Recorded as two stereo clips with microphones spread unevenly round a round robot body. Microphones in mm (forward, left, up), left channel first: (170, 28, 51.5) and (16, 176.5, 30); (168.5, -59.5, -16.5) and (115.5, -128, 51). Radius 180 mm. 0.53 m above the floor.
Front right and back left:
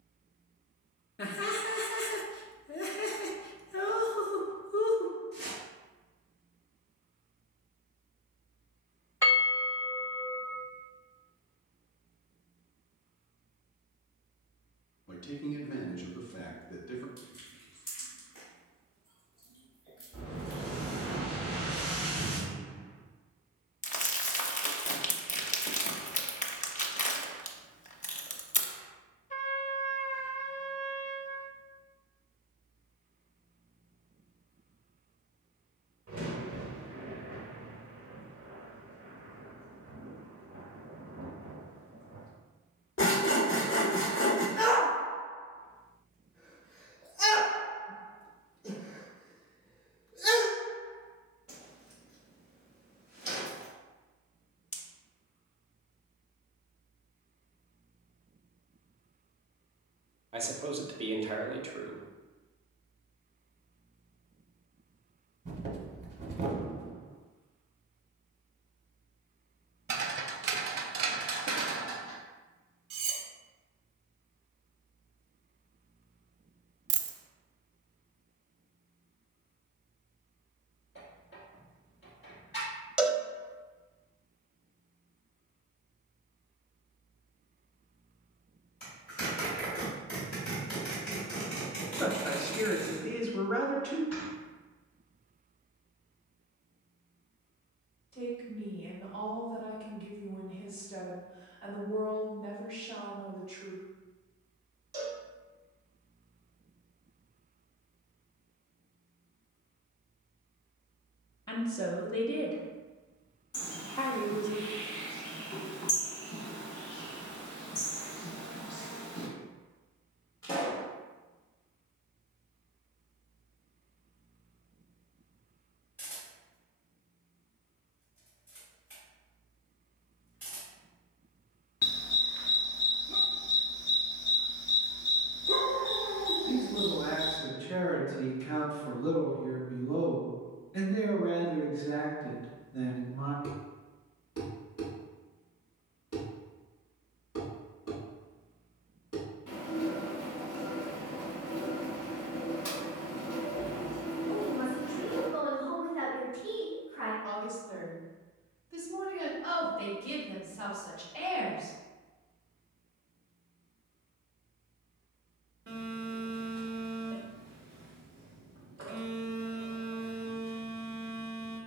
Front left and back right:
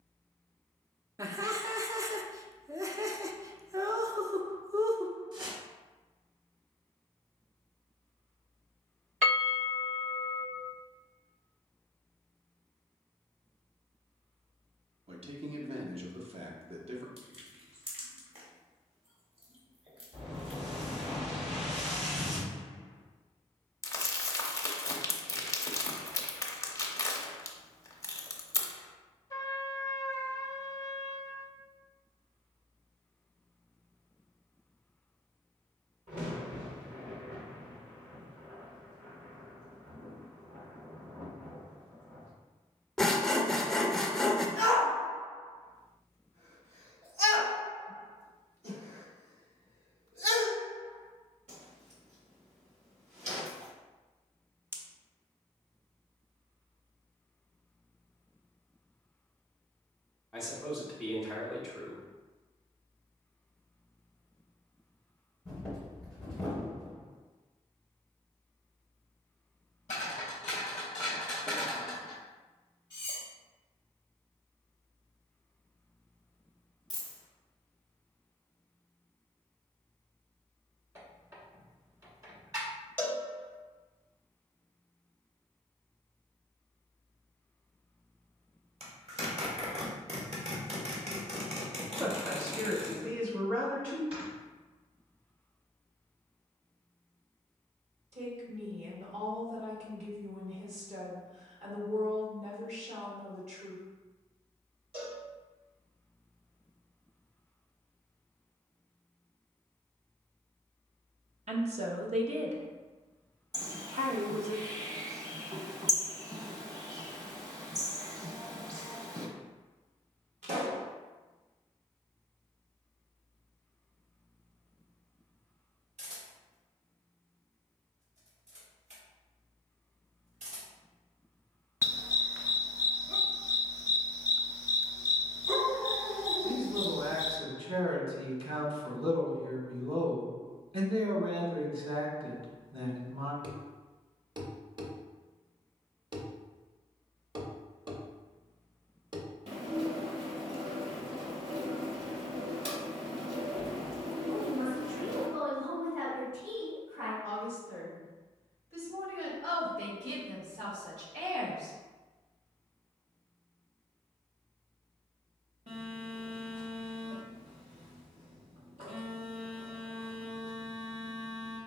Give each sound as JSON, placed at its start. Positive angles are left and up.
{"t": 1.2, "sound": "laughter", "azimuth_deg": -35, "distance_m": 0.8}
{"t": 5.3, "sound": "a whoosh", "azimuth_deg": -100, "distance_m": 1.0}
{"t": 9.2, "sound": "a bell", "azimuth_deg": -125, "distance_m": 1.7}
{"t": 15.1, "sound": "a man speaking", "azimuth_deg": -85, "distance_m": 0.9}
{"t": 17.2, "sound": "crushing", "azimuth_deg": -110, "distance_m": 1.4}
{"t": 20.1, "sound": "an explosion", "azimuth_deg": -105, "distance_m": 1.7}
{"t": 23.8, "sound": "crumpling", "azimuth_deg": 15, "distance_m": 0.8}
{"t": 29.3, "sound": "a trumpet", "azimuth_deg": 20, "distance_m": 0.6}
{"t": 36.1, "sound": "a crack", "azimuth_deg": -170, "distance_m": 0.8}
{"t": 43.0, "sound": "sawing", "azimuth_deg": -15, "distance_m": 0.9}
{"t": 44.6, "sound": "a shout", "azimuth_deg": -110, "distance_m": 1.5}
{"t": 51.5, "sound": "a whoosh", "azimuth_deg": -140, "distance_m": 1.3}
{"t": 54.7, "sound": "a pop", "azimuth_deg": -5, "distance_m": 0.8}
{"t": 60.3, "sound": "a man speaking", "azimuth_deg": 95, "distance_m": 0.8}
{"t": 65.5, "sound": "breathing", "azimuth_deg": 95, "distance_m": 1.1}
{"t": 69.9, "sound": "footsteps", "azimuth_deg": 100, "distance_m": 1.0}
{"t": 72.9, "sound": "cutlery clinking", "azimuth_deg": 150, "distance_m": 0.7}
{"t": 76.9, "sound": "a dropped coin", "azimuth_deg": 115, "distance_m": 0.5}
{"t": 81.0, "sound": "a squeak", "azimuth_deg": -100, "distance_m": 1.0}
{"t": 83.0, "sound": "a cowbell", "azimuth_deg": 55, "distance_m": 0.8}
{"t": 88.8, "sound": "a zipper", "azimuth_deg": -100, "distance_m": 1.6}
{"t": 91.9, "sound": "a woman speaking", "azimuth_deg": 45, "distance_m": 1.3}
{"t": 94.1, "sound": "snoring", "azimuth_deg": -130, "distance_m": 1.2}
{"t": 98.1, "sound": "a woman speaking", "azimuth_deg": -115, "distance_m": 1.5}
{"t": 104.9, "sound": "a cowbell", "azimuth_deg": 170, "distance_m": 1.3}
{"t": 111.5, "sound": "a woman speaking", "azimuth_deg": -115, "distance_m": 0.7}
{"t": 113.5, "sound": "a bird", "azimuth_deg": -70, "distance_m": 1.1}
{"t": 120.4, "sound": "a pop", "azimuth_deg": -125, "distance_m": 0.9}
{"t": 126.0, "sound": "a camera shutter", "azimuth_deg": -130, "distance_m": 1.8}
{"t": 131.8, "sound": "a dog barking", "azimuth_deg": -80, "distance_m": 1.2}
{"t": 136.4, "sound": "a man speaking", "azimuth_deg": -85, "distance_m": 1.5}
{"t": 143.4, "sound": "a thud", "azimuth_deg": -95, "distance_m": 0.7}
{"t": 149.5, "sound": "dishes clattering", "azimuth_deg": -90, "distance_m": 1.4}
{"t": 154.3, "sound": "a woman speaking", "azimuth_deg": -145, "distance_m": 1.6}
{"t": 157.2, "sound": "a woman speaking", "azimuth_deg": -165, "distance_m": 1.4}
{"t": 159.4, "sound": "a woman speaking", "azimuth_deg": -135, "distance_m": 1.7}
{"t": 165.7, "sound": "a phone buzzing", "azimuth_deg": -170, "distance_m": 0.5}